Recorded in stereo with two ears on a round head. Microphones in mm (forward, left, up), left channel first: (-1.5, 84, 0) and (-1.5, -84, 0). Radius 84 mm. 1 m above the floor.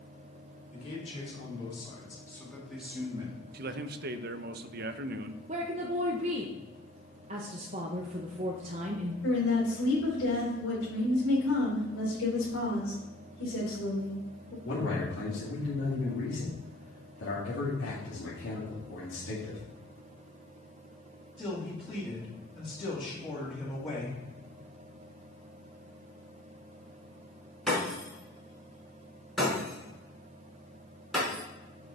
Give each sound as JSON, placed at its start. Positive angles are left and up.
{"t": 0.7, "sound": "a man speaking", "side_deg": 35, "distance_m": 3.0}
{"t": 3.5, "sound": "a man speaking", "side_deg": -55, "distance_m": 0.6}
{"t": 5.5, "sound": "a woman speaking", "side_deg": -40, "distance_m": 0.7}
{"t": 9.2, "sound": "a woman speaking", "side_deg": 85, "distance_m": 3.0}
{"t": 14.7, "sound": "a man speaking", "side_deg": 75, "distance_m": 2.0}
{"t": 21.4, "sound": "a man speaking", "side_deg": 25, "distance_m": 2.0}
{"t": 27.7, "sound": "breaking glass", "side_deg": 0, "distance_m": 4.0}